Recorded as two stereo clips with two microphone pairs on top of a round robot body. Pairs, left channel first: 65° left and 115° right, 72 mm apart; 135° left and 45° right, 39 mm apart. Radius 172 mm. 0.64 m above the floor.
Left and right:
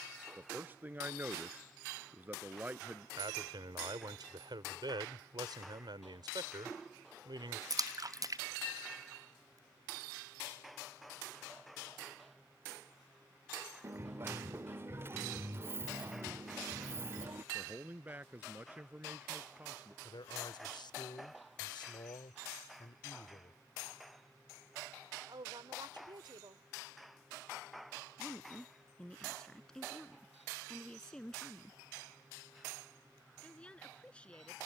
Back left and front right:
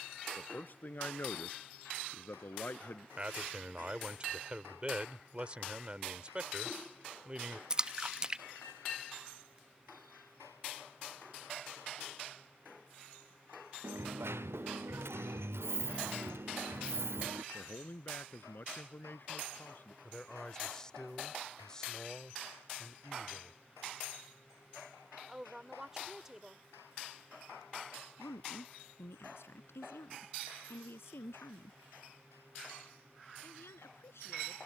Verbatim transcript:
The first thing I noticed is that the light had... Atherton and I went to the head of the bed, Lessingham and the inspector, leaning... They're holding back as much information as possible. But their eyes were still and small and evil. Over on the watch table. One in the abstract is young, and we assume common. So the unappreciated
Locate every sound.
0.4 s a man speaking: 175° left
3.2 s a man speaking: 105° right
7.7 s a splash: 100° right
13.8 s a dropped coin: 60° right
17.5 s a man speaking: 175° left
20.0 s a man speaking: 60° left
25.3 s a woman speaking: 120° right
28.2 s a woman speaking: 145° left
33.4 s a woman speaking: 140° left